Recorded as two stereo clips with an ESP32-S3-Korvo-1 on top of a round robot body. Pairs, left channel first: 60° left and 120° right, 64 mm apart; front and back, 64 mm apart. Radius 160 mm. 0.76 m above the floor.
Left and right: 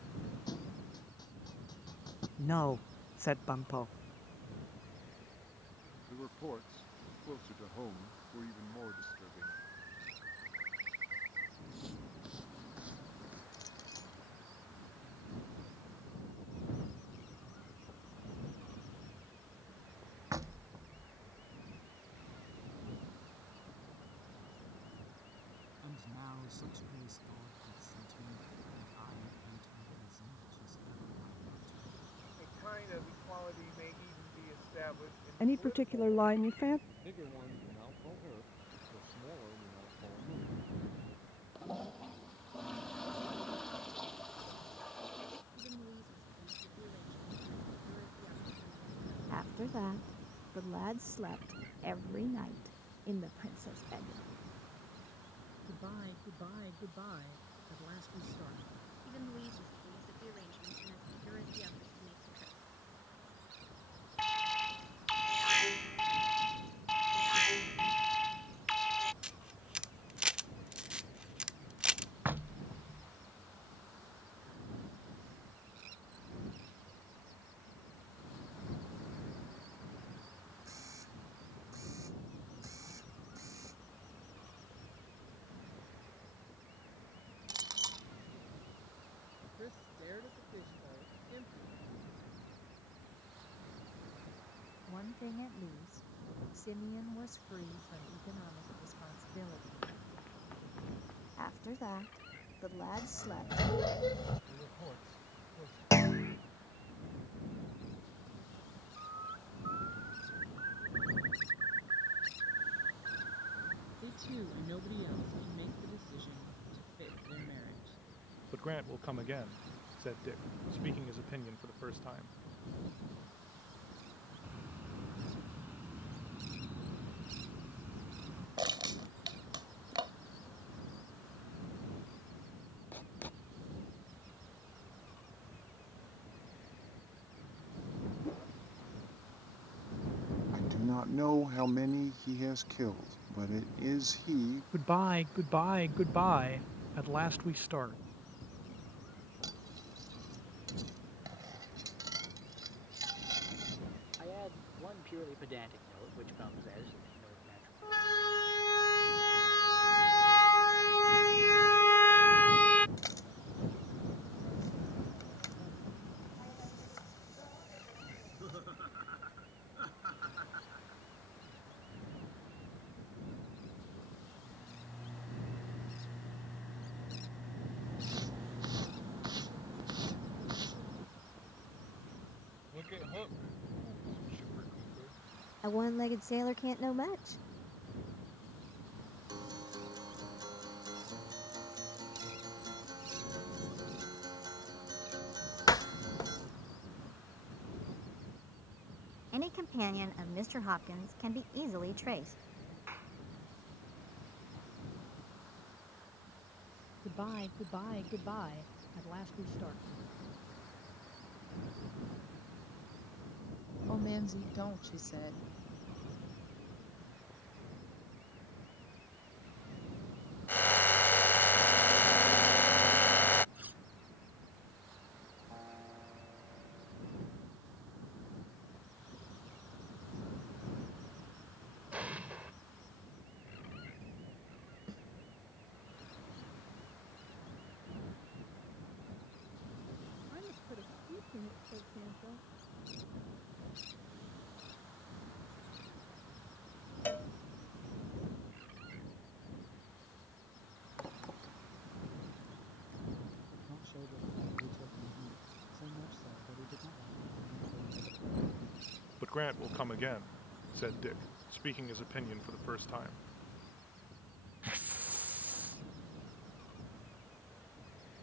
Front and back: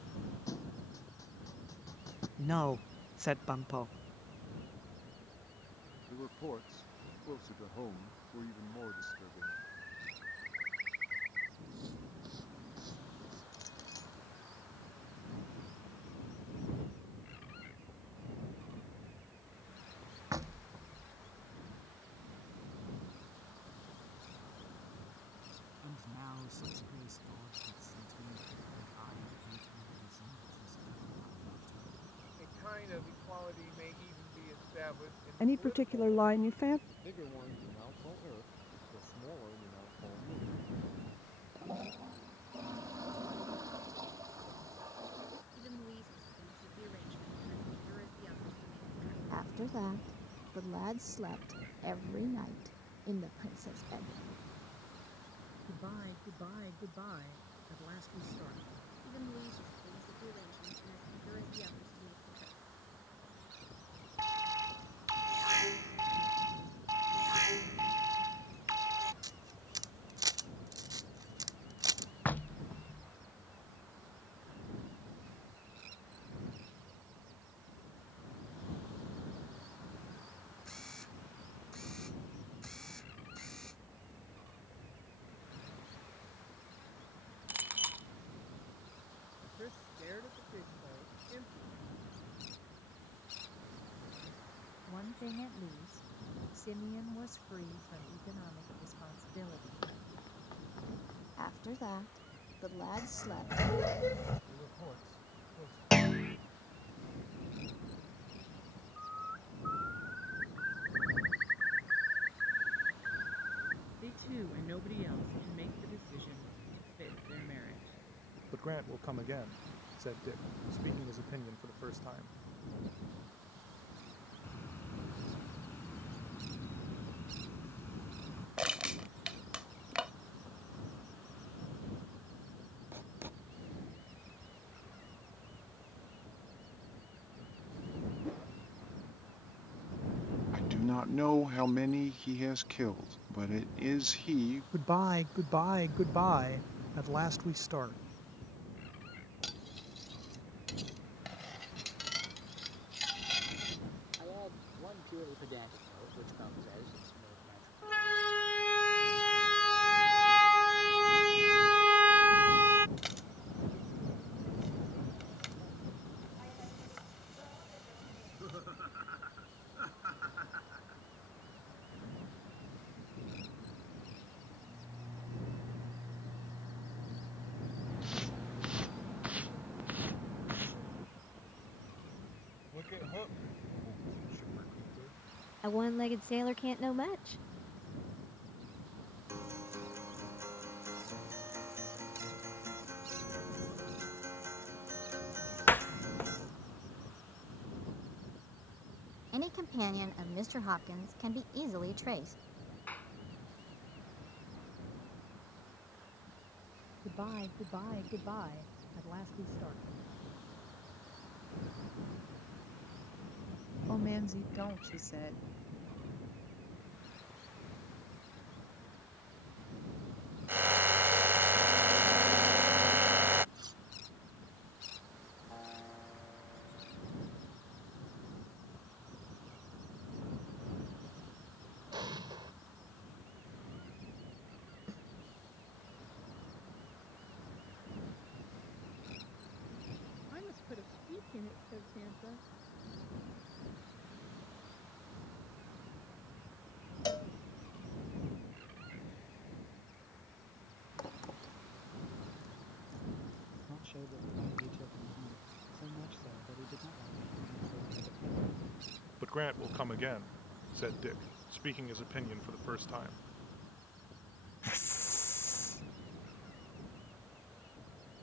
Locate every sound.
0.5 s a thud: 40° left
2.4 s a man speaking: 100° left
6.1 s a man speaking: 15° right
8.8 s a bird: 80° right
11.6 s footsteps: 150° left; by 13.4 s 170° left
13.5 s a clink: 30° left
20.3 s knocking: 150° right
25.8 s a woman speaking: 140° right
32.4 s a man speaking: 110° left
35.4 s a woman speaking: 25° left
36.9 s a man speaking: 55° right
41.5 s a toilet flushing: 140° left
45.5 s a woman speaking: 95° right
49.3 s a woman speaking: 170° right
55.7 s a man speaking: 145° right
59.0 s a woman speaking: 30° right
64.2 s an alarm: 145° left
69.2 s a camera shutter: 160° left
72.2 s knocking: 60° right
80.7 s a camera shutter: 80° right
87.5 s a clink: 115° right
89.6 s a woman speaking: 135° right
94.9 s a woman speaking: 35° left
99.8 s running footsteps: 10° right; by 101.2 s 15° right
101.4 s a woman speaking: 20° left
103.0 s a sliding door: 50° left
104.5 s a man speaking: 35° left
105.9 s a clunk: 85° left
109.0 s a bird: 100° right
114.0 s a woman speaking: 120° right
118.5 s a man speaking: 170° left
124.4 s a bird: 55° right
128.6 s crushing: 105° right
132.9 s writing: 125° left
138.2 s a whoosh: 105° left
140.5 s a man speaking: 100° right
144.7 s a man speaking: straight behind
149.4 s cutlery clinking: 90° right
154.2 s a man speaking: 175° left
157.8 s a siren: 70° left; by 162.9 s 130° left
163.0 s dishes clattering: 95° left
168.2 s laughter: 135° right
174.4 s a microwave: 145° left
177.9 s footsteps: 95° right; by 181.1 s 125° right
182.7 s a man speaking: 45° right
185.6 s a woman speaking: 65° left
189.3 s a guitar: 130° right
195.7 s a door slam: 60° left
199.3 s a woman speaking: 165° right
202.9 s a clap: 65° right
207.0 s a man speaking: 135° left
213.9 s a woman speaking: 50° left
220.5 s a drill: 120° left
223.6 s cutlery clinking: 175° left
225.5 s a guitar: 75° right
231.9 s an explosion: 170° left
234.9 s a snare drum: 135° right
240.3 s a woman speaking: 80° right
247.1 s a cowbell: 5° right
251.0 s a crack: 10° right
253.7 s a man speaking: 105° right
259.2 s a man speaking: 120° left
264.6 s a hiss: 55° right